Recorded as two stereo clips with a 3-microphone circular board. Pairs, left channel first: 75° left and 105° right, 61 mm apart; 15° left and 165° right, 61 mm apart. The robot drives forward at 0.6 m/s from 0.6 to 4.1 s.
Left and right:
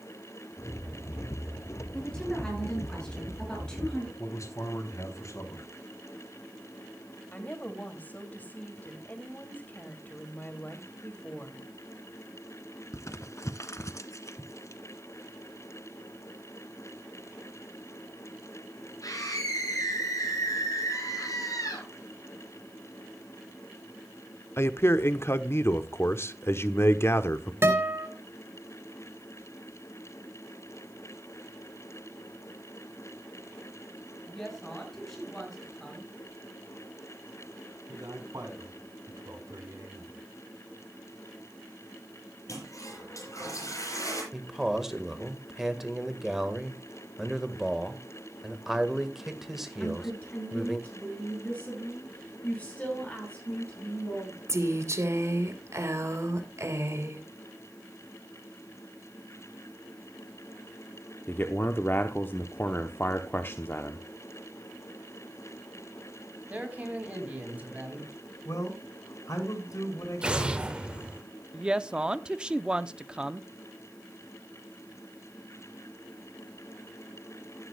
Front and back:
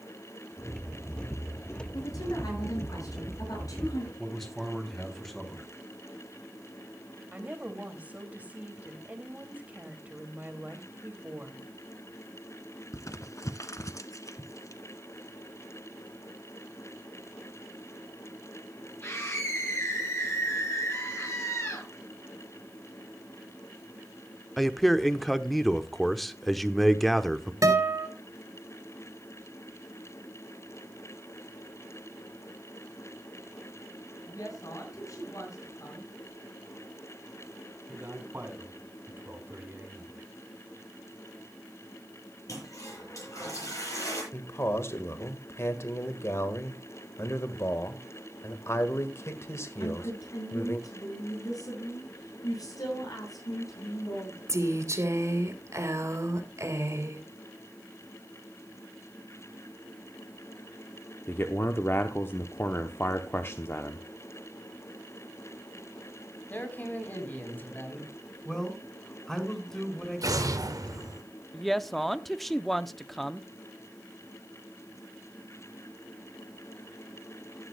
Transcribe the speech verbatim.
For the timber island in question, about two hundred... What was farmer to have for supper? I never was so deceived in anyone's character in my life before. I appear incognito, of course, as you may gather from... Yes, Aunt, if she wants to come. He died quietly at twelve thirty a m He paused a little, panting in the gallery, under the ball, and idly kicked his heels, moving... You still ask me to be your D J L A. You get one of the radicals in the corner and fire questions at him. There came an Indian to them. Well, I will do what I can. Yes, Aunt, if she wants to come.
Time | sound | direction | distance
1.9 | a woman speaking | 5° right | 10 m
4.2 | a man speaking | 100° left | 3.5 m
7.3 | a woman speaking | 130° left | 2.5 m
12.9 | crumpling | 45° left | 1.1 m
19.0 | a scream | 60° left | 6.5 m
24.6 | a man speaking | 105° left | 1.0 m
27.6 | a guitar | 150° right | 3 m
34.2 | a woman speaking | 10° right | 7 m
37.9 | a man speaking | 110° right | 4.5 m
42.5 | a toilet flushing | 45° left | 8.5 m
44.3 | a man speaking | 25° right | 1.8 m
49.8 | a woman speaking | 10° left | 9.5 m
54.5 | a woman speaking | 135° right | 3 m
61.3 | a man speaking | 45° left | 0.9 m
66.5 | a man speaking | 45° right | 4 m
68.5 | a man speaking | 95° left | 4.5 m
70.2 | an explosion | straight behind | 0.7 m
71.5 | a woman speaking | 70° right | 0.6 m